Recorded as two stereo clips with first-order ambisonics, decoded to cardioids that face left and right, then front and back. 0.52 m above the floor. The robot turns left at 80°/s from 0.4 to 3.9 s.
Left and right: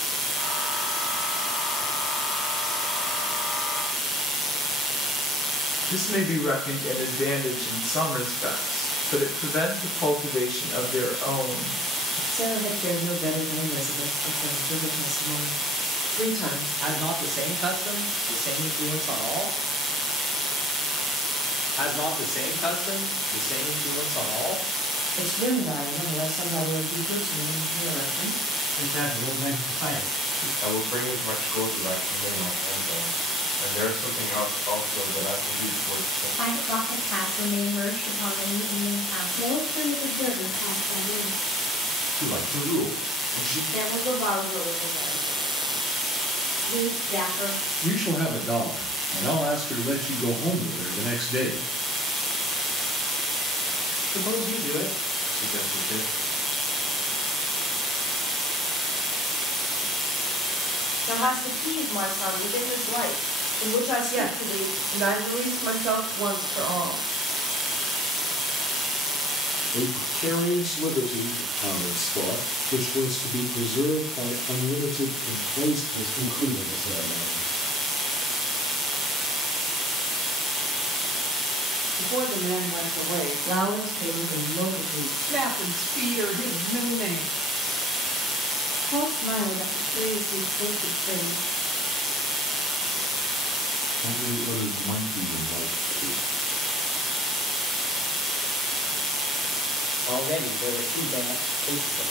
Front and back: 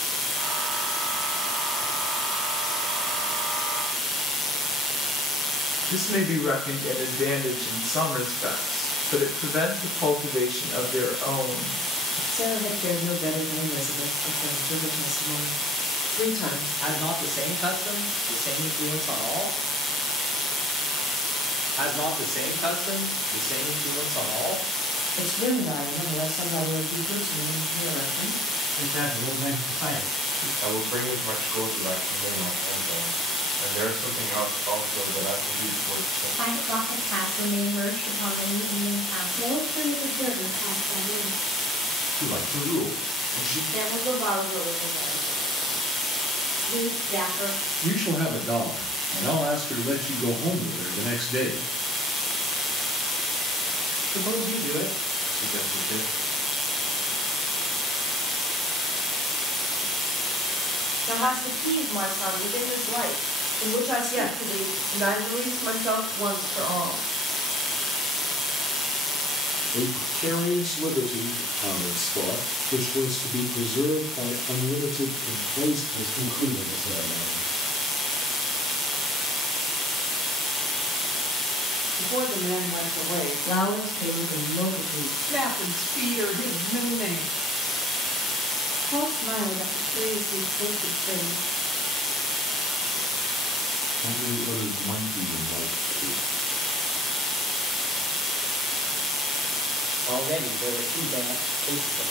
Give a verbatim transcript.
This may be reckoned an advantage in some respects, but it prevents the cultivation of their own. Sarah had fared no better than Elizabeth according to her testimony. Three times. Had not the same custom, the same influence on all? Had not the same custom, the same influence on all? It's been dying unless another of you puts me in the election. It's that will make the fight. I will bring as much gold as I can lay my hands on. And there is something else also that I can do towards him. I cloth the cap remain merged upon the new evening council. No turn of the burden passed by him. She likes to rule. And she there was a bar rule. Please, Dapper. You shall have a dollar, and I'll ask her to let you go home with her the next day. Suppose you do it, suggested Dick. Thou hast the keys, my son, within this life, in which I speak to thee, and I release myself once for all. A precarious liberty on this spot, which was to be preserved by unlimited complaint, was concluded as that matter. Before the man went away, flowers came in multitudes. Snap and speed are his many names. Paul smiled at the curiously twisted things. Only others might be invited to. Already there were two bands, eight of them.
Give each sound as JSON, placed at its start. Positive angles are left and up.
{"t": 5.9, "sound": "a woman speaking", "azimuth_deg": 85, "distance_m": 1.2}
{"t": 12.3, "sound": "a woman speaking", "azimuth_deg": -15, "distance_m": 0.7}
{"t": 16.8, "sound": "a man speaking", "azimuth_deg": -105, "distance_m": 0.8}
{"t": 21.8, "sound": "a man speaking", "azimuth_deg": 130, "distance_m": 0.8}
{"t": 25.2, "sound": "a woman speaking", "azimuth_deg": -20, "distance_m": 1.0}
{"t": 28.8, "sound": "a man speaking", "azimuth_deg": -125, "distance_m": 1.7}
{"t": 30.6, "sound": "a man speaking", "azimuth_deg": 150, "distance_m": 1.5}
{"t": 36.4, "sound": "a woman speaking", "azimuth_deg": 145, "distance_m": 0.9}
{"t": 39.4, "sound": "a woman speaking", "azimuth_deg": 105, "distance_m": 1.7}
{"t": 42.2, "sound": "a man speaking", "azimuth_deg": 40, "distance_m": 1.1}
{"t": 43.7, "sound": "a woman speaking", "azimuth_deg": 120, "distance_m": 1.7}
{"t": 47.8, "sound": "a man speaking", "azimuth_deg": 165, "distance_m": 0.7}
{"t": 54.1, "sound": "a man speaking", "azimuth_deg": 125, "distance_m": 1.0}
{"t": 61.1, "sound": "a woman speaking", "azimuth_deg": 115, "distance_m": 1.7}
{"t": 64.1, "sound": "a woman speaking", "azimuth_deg": -125, "distance_m": 1.4}
{"t": 69.7, "sound": "a man speaking", "azimuth_deg": 90, "distance_m": 0.6}
{"t": 75.9, "sound": "a man speaking", "azimuth_deg": -135, "distance_m": 1.4}
{"t": 82.0, "sound": "a woman speaking", "azimuth_deg": -120, "distance_m": 1.3}
{"t": 83.5, "sound": "a woman speaking", "azimuth_deg": -85, "distance_m": 1.3}
{"t": 85.2, "sound": "a woman speaking", "azimuth_deg": -130, "distance_m": 0.7}
{"t": 88.8, "sound": "a woman speaking", "azimuth_deg": 130, "distance_m": 0.8}
{"t": 94.0, "sound": "a man speaking", "azimuth_deg": 55, "distance_m": 0.7}
{"t": 100.1, "sound": "a man speaking", "azimuth_deg": 135, "distance_m": 1.9}